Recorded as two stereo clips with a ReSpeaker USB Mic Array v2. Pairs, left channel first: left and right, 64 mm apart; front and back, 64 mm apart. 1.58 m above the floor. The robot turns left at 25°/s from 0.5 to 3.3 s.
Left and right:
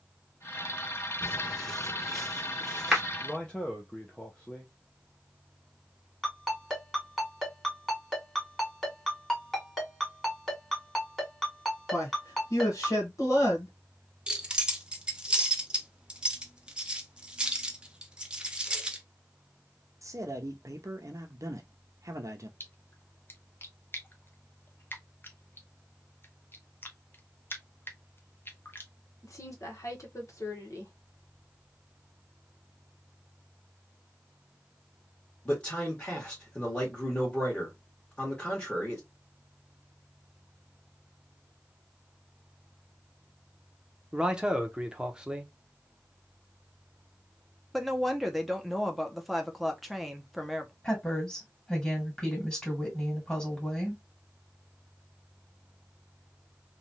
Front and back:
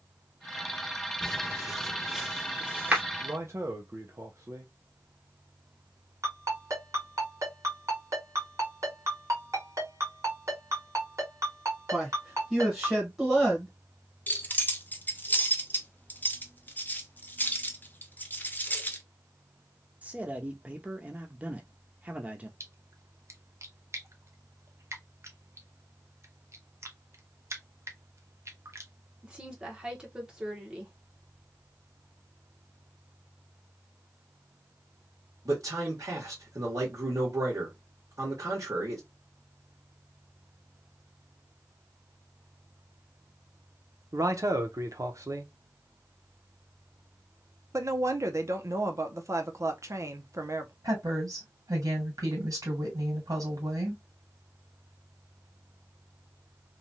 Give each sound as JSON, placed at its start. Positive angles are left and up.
{"t": 1.2, "sound": "footsteps", "azimuth_deg": 65, "distance_m": 1.6}
{"t": 3.2, "sound": "a man speaking", "azimuth_deg": 160, "distance_m": 0.6}
{"t": 6.2, "sound": "a ringtone", "azimuth_deg": 170, "distance_m": 2.0}
{"t": 11.9, "sound": "a man speaking", "azimuth_deg": 95, "distance_m": 1.2}
{"t": 14.3, "sound": "keys jangling", "azimuth_deg": -25, "distance_m": 0.5}
{"t": 20.0, "sound": "a man speaking", "azimuth_deg": -115, "distance_m": 0.6}
{"t": 22.6, "sound": "a splash", "azimuth_deg": 145, "distance_m": 0.6}
{"t": 29.2, "sound": "a woman speaking", "azimuth_deg": 110, "distance_m": 1.1}
{"t": 35.5, "sound": "a man speaking", "azimuth_deg": 160, "distance_m": 1.4}
{"t": 44.1, "sound": "a man speaking", "azimuth_deg": -165, "distance_m": 0.8}
{"t": 47.7, "sound": "a woman speaking", "azimuth_deg": 180, "distance_m": 0.7}
{"t": 50.8, "sound": "a woman speaking", "azimuth_deg": 165, "distance_m": 1.8}